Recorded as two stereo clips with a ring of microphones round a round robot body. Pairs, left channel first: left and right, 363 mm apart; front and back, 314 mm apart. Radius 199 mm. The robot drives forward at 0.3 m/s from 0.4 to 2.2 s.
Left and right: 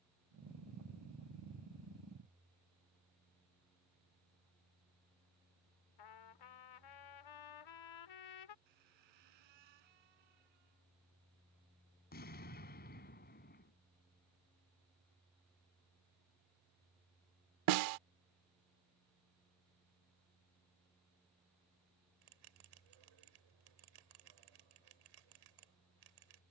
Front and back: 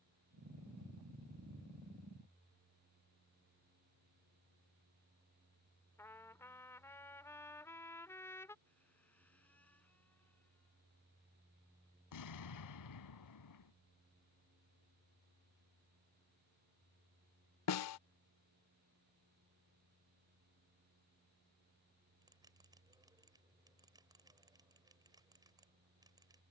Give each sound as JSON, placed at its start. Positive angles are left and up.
{"t": 6.0, "sound": "a trumpet", "azimuth_deg": 80}
{"t": 8.7, "sound": "a squeak", "azimuth_deg": -85}
{"t": 12.1, "sound": "an explosion", "azimuth_deg": 25}
{"t": 17.7, "sound": "a snare drum", "azimuth_deg": -50}
{"t": 22.2, "sound": "a bell", "azimuth_deg": -100}